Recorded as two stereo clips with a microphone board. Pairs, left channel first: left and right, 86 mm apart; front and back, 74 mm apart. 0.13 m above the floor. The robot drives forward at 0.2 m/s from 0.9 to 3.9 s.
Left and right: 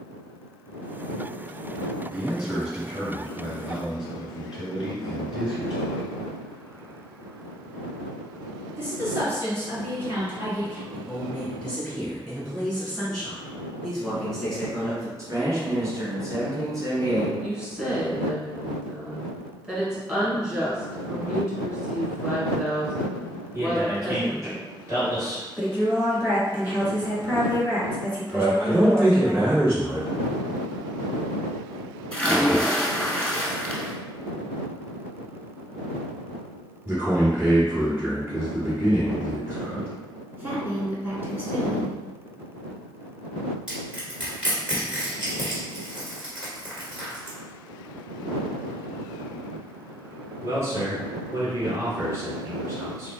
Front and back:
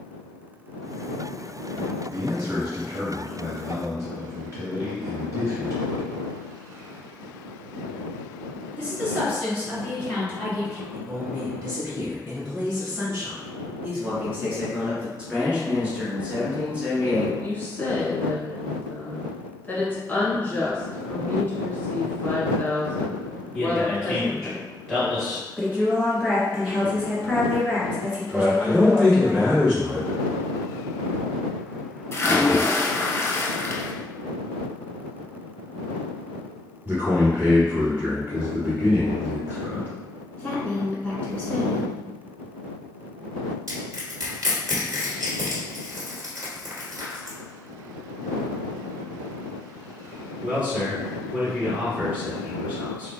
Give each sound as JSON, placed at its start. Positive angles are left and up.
{"t": 2.1, "sound": "a man speaking", "azimuth_deg": -160, "distance_m": 1.8}
{"t": 8.8, "sound": "a woman speaking", "azimuth_deg": -120, "distance_m": 1.6}
{"t": 10.9, "sound": "a woman speaking", "azimuth_deg": 175, "distance_m": 1.2}
{"t": 13.8, "sound": "a man speaking", "azimuth_deg": 165, "distance_m": 1.2}
{"t": 15.2, "sound": "a man speaking", "azimuth_deg": -110, "distance_m": 1.3}
{"t": 17.4, "sound": "a woman speaking", "azimuth_deg": -25, "distance_m": 1.1}
{"t": 23.5, "sound": "a man speaking", "azimuth_deg": -85, "distance_m": 2.0}
{"t": 25.6, "sound": "a woman speaking", "azimuth_deg": -125, "distance_m": 1.5}
{"t": 28.3, "sound": "a man speaking", "azimuth_deg": -95, "distance_m": 1.2}
{"t": 32.1, "sound": "a splash", "azimuth_deg": 20, "distance_m": 0.6}
{"t": 36.9, "sound": "a man speaking", "azimuth_deg": -135, "distance_m": 1.6}
{"t": 40.4, "sound": "a woman speaking", "azimuth_deg": -60, "distance_m": 1.1}
{"t": 43.7, "sound": "crushing", "azimuth_deg": -165, "distance_m": 1.4}
{"t": 50.4, "sound": "a man speaking", "azimuth_deg": -125, "distance_m": 1.7}